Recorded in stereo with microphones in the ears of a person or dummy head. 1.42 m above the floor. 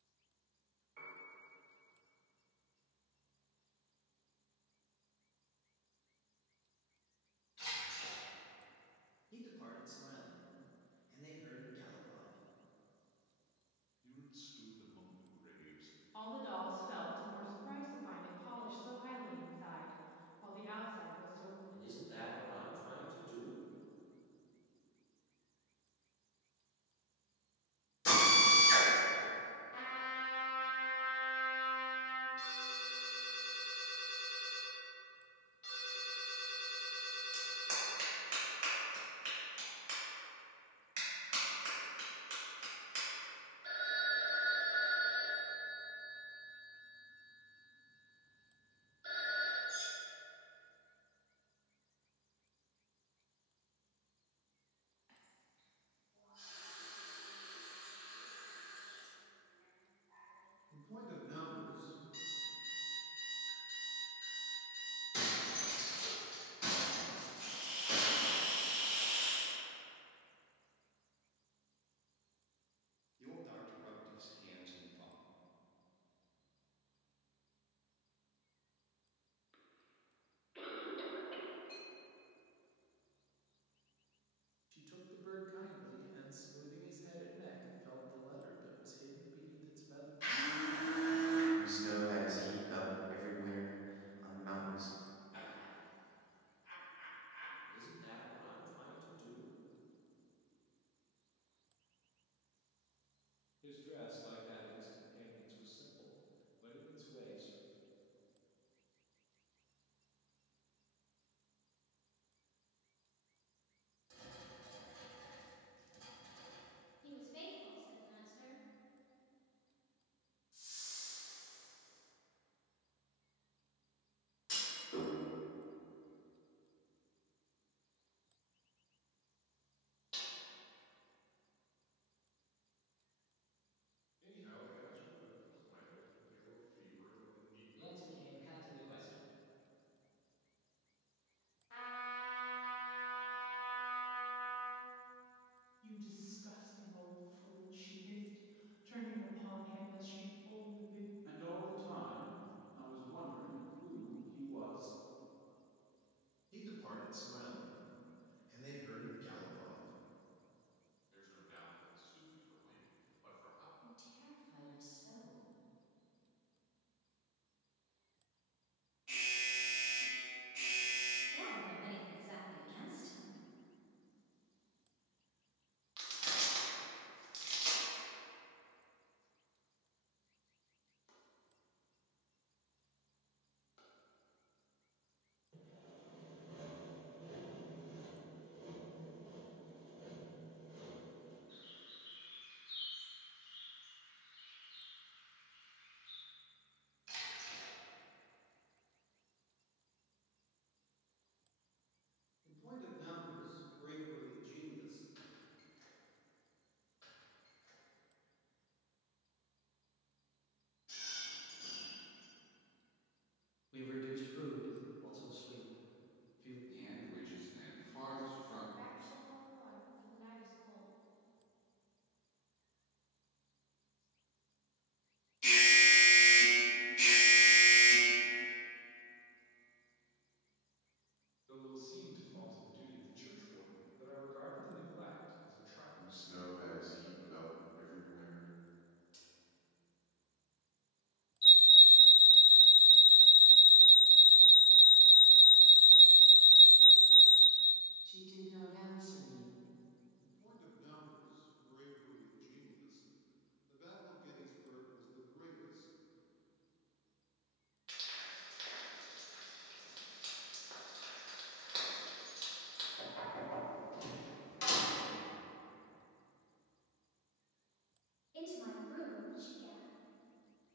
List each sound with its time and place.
1.0 s a piano: 40° right (ahead or behind), 0.6 m
7.6 s a splash: 30° left (ahead or behind), 1.5 m
9.3 s a man speaking: 20° left (ahead or behind), 0.5 m
14.0 s a man speaking: 25° left (ahead or behind), 0.5 m
16.1 s a woman speaking: 10° left (ahead or behind), 0.7 m
21.7 s a man speaking: 30° left (ahead or behind), 1.2 m
28.1 s a drill: 65° left (ahead or behind), 1.9 m
29.7 s a trumpet: 50° left (ahead or behind), 0.9 m
32.4 s a ringtone: 35° left (ahead or behind), 1.3 m
37.3 s a clap: 30° right (ahead or behind), 0.7 m
43.6 s a phone ringing: 25° right (ahead or behind), 0.6 m
49.7 s cutlery clinking: 60° left (ahead or behind), 1.7 m
55.1 s a running tap: 5° right (ahead or behind), 0.9 m
60.7 s a man speaking: 45° right (ahead or behind), 0.7 m
62.1 s an alarm clock: 50° left (ahead or behind), 1.8 m
65.1 s breaking glass: 65° left (ahead or behind), 1.8 m
67.4 s a hiss: 5° right (ahead or behind), 0.5 m
73.2 s a man speaking: 35° right (ahead or behind), 0.6 m
79.5 s a cough: centre (ahead or behind), 0.5 m
81.7 s a clink: 15° left (ahead or behind), 1.3 m
84.7 s a man speaking: 60° right (ahead or behind), 0.6 m
90.2 s a blender: 75° left (ahead or behind), 1.5 m
91.5 s a man speaking: 60° right (ahead or behind), 0.7 m
95.3 s laughter: 70° left (ahead or behind), 2.0 m
97.6 s a man speaking: 70° left (ahead or behind), 0.6 m
103.6 s a man speaking: 35° left (ahead or behind), 0.5 m
114.1 s writing: 80° right, 0.8 m
117.0 s a woman speaking: 75° left (ahead or behind), 0.9 m
120.5 s a whoosh: 80° left, 1.3 m
124.5 s a clunk: 70° left (ahead or behind), 0.9 m
130.1 s a snare drum: 5° left (ahead or behind), 1.2 m
134.2 s a man speaking: 60° left (ahead or behind), 0.9 m
137.8 s a man speaking: 40° left (ahead or behind), 0.9 m
141.7 s a trumpet: 75° left (ahead or behind), 0.9 m
145.8 s a woman speaking: 80° left, 1.4 m
151.2 s a man speaking: 65° right (ahead or behind), 0.6 m
156.5 s a man speaking: 5° right (ahead or behind), 1.2 m
161.1 s a man speaking: 25° left (ahead or behind), 1.9 m
163.8 s a woman speaking: 55° left (ahead or behind), 1.7 m
169.1 s an alarm: centre (ahead or behind), 0.9 m
171.3 s a woman speaking: 15° right (ahead or behind), 1.0 m
176.0 s crushing: 30° right (ahead or behind), 0.5 m
181.1 s chopping: 55° left (ahead or behind), 0.5 m
185.5 s sawing: 25° right (ahead or behind), 0.6 m
191.5 s a bird: 70° left (ahead or behind), 2.0 m
197.1 s a splash: 70° right (ahead or behind), 1.0 m
202.4 s a man speaking: 35° left (ahead or behind), 1.7 m
205.2 s a squeak: 65° left (ahead or behind), 0.8 m
207.0 s a squeak: 15° left (ahead or behind), 1.1 m
210.9 s a rattle: 55° left (ahead or behind), 1.5 m
213.7 s a man speaking: 65° left (ahead or behind), 0.8 m
216.7 s a man speaking: 25° left (ahead or behind), 0.5 m
218.7 s a woman speaking: 15° right (ahead or behind), 0.8 m
225.4 s an alarm: 45° left (ahead or behind), 1.0 m
231.5 s a man speaking: 75° left (ahead or behind), 1.4 m
236.0 s a man speaking: 20° left (ahead or behind), 1.0 m
239.1 s a crack: 25° left (ahead or behind), 1.6 m
241.4 s a fire alarm: 60° left (ahead or behind), 1.5 m
248.1 s a woman speaking: centre (ahead or behind), 0.8 m
250.2 s a man speaking: 35° left (ahead or behind), 0.6 m
257.9 s frying: 30° right (ahead or behind), 0.8 m
263.0 s knocking: 65° left (ahead or behind), 0.8 m
268.3 s a woman speaking: 55° left (ahead or behind), 1.4 m